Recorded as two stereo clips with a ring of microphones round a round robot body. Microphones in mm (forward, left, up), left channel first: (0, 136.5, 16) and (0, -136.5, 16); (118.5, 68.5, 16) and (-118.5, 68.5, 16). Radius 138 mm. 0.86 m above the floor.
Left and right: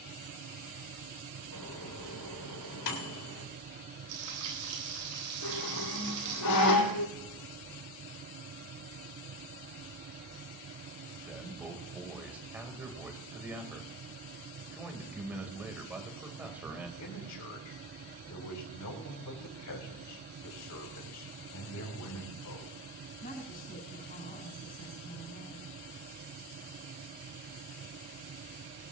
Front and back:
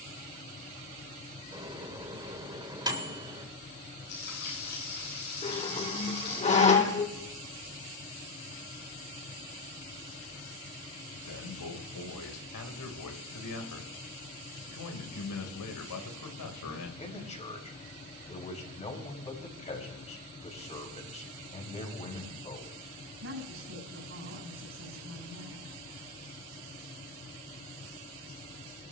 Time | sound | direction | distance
1.5 | a microwave | 110° left | 3 m
4.1 | frying | 55° right | 9 m
5.4 | a squeak | 60° left | 7 m
11.2 | a man speaking | 5° right | 3.5 m
17.0 | a man speaking | 60° left | 5 m
23.2 | a woman speaking | 150° left | 7 m